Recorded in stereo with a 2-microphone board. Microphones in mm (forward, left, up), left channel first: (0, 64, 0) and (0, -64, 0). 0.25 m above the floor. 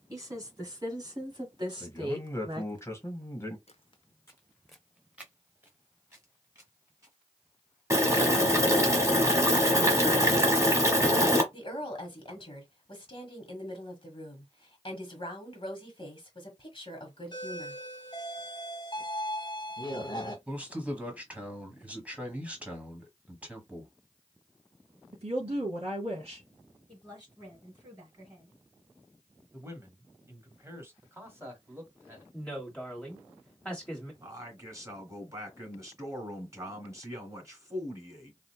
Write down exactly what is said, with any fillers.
He says the citizens of this state... The Earl, as he entered, was standing in the middle of the room, and his round, rosy face was a picture of good humor. Most of the Dutch town is a Chinese town and temple. If you'll do what I wish. He blushed red and threw back her head. The women, in comparison... The Cossack looked at it. No, darling. Ask his... I guess I'll go back in the storeroom, Tom, and see how much food he ate.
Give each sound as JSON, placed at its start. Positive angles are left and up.
{"t": 0.1, "sound": "a woman speaking", "side_deg": -30, "distance_m": 2.0}
{"t": 1.8, "sound": "a man speaking", "side_deg": 20, "distance_m": 1.1}
{"t": 3.7, "sound": "footsteps", "side_deg": 55, "distance_m": 0.6}
{"t": 7.9, "sound": "boiling", "side_deg": -25, "distance_m": 1.2}
{"t": 11.5, "sound": "a woman speaking", "side_deg": 40, "distance_m": 1.3}
{"t": 17.3, "sound": "a doorbell", "side_deg": 35, "distance_m": 1.7}
{"t": 20.5, "sound": "a man speaking", "side_deg": -10, "distance_m": 1.2}
{"t": 25.1, "sound": "a woman speaking", "side_deg": -55, "distance_m": 2.5}
{"t": 26.9, "sound": "a woman speaking", "side_deg": -30, "distance_m": 3.0}
{"t": 29.5, "sound": "a man speaking", "side_deg": -20, "distance_m": 1.0}
{"t": 31.0, "sound": "a man speaking", "side_deg": -20, "distance_m": 1.8}
{"t": 32.3, "sound": "a woman speaking", "side_deg": 10, "distance_m": 1.5}
{"t": 34.2, "sound": "a man speaking", "side_deg": -25, "distance_m": 2.0}